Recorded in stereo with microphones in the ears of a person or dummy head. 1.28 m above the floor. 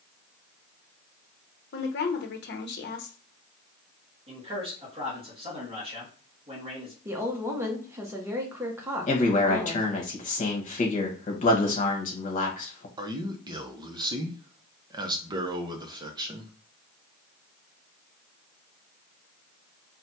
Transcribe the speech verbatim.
When the grandmother returned, she asked, In Kursk, a province of southern Russia, when rain is... The old woman has a very queer cough. Everywhere I turn, I see the same figure, her bloodless arms and relaxed... Are you ill, Lucy? Asked Beryl with affection.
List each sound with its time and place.
1.7 s a woman speaking: 60° left (ahead or behind), 0.8 m
4.3 s a man speaking: 30° right (ahead or behind), 1.9 m
7.0 s a woman speaking: 15° right (ahead or behind), 0.7 m
9.1 s a man speaking: 45° left (ahead or behind), 1.1 m
13.0 s a man speaking: 25° right (ahead or behind), 0.6 m